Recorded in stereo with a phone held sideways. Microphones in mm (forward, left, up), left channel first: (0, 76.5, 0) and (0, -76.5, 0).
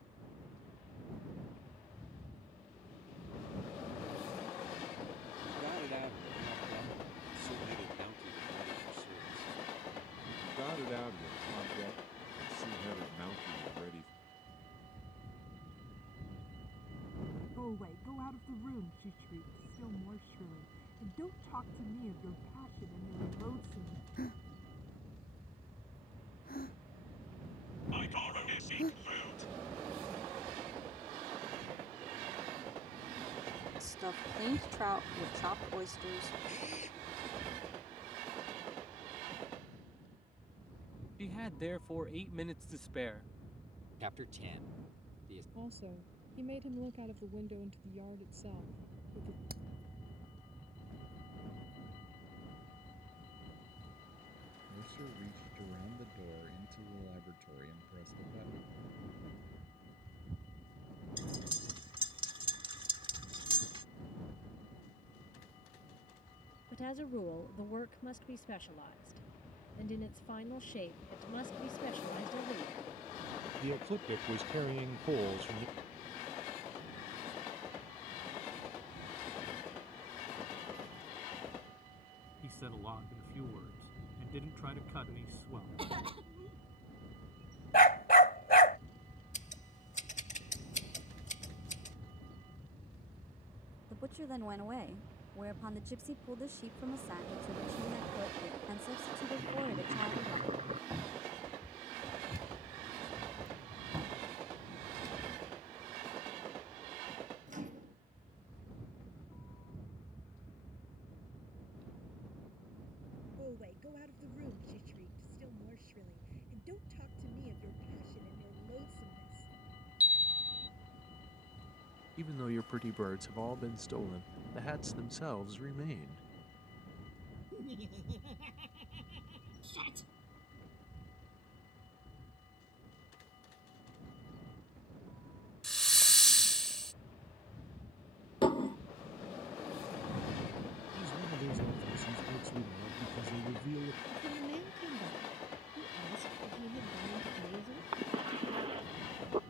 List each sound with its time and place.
5.5 s a man speaking: 65° right (ahead or behind)
10.4 s a man speaking: centre (ahead or behind)
17.6 s a woman speaking: 15° left (ahead or behind)
24.2 s a gasp: 75° left (ahead or behind)
27.9 s whispering: 50° left (ahead or behind)
33.8 s a woman speaking: 25° right (ahead or behind)
36.5 s a drill: 50° left (ahead or behind)
41.2 s a man speaking: 5° left (ahead or behind)
44.0 s a man speaking: 45° right (ahead or behind)
45.5 s a woman speaking: 40° right (ahead or behind)
49.5 s hammering: 80° right
54.7 s a man speaking: 85° right
61.2 s cutlery clinking: 35° right (ahead or behind)
66.7 s a woman speaking: 60° left (ahead or behind)
73.6 s a man speaking: 45° right (ahead or behind)
82.4 s a man speaking: 15° right (ahead or behind)
85.8 s a cough: 35° right (ahead or behind)
87.7 s a dog barking: 70° left (ahead or behind)
89.3 s scissors: 50° left (ahead or behind)
93.9 s a woman speaking: 15° right (ahead or behind)
99.4 s boiling: 45° right (ahead or behind)
100.9 s a cupboard door: 20° right (ahead or behind)
107.5 s a microwave: 55° right (ahead or behind)
113.4 s a woman speaking: 65° right (ahead or behind)
120.0 s a chime: 10° right (ahead or behind)
122.2 s a man speaking: 5° left (ahead or behind)
127.5 s laughter: 50° right (ahead or behind)
129.6 s a shout: 35° right (ahead or behind)
135.6 s a hiss: 5° left (ahead or behind)
138.4 s dishes clattering: 35° left (ahead or behind)
140.9 s a man speaking: 75° right (ahead or behind)
144.1 s a woman speaking: 50° right (ahead or behind)
147.9 s a cough: 35° right (ahead or behind)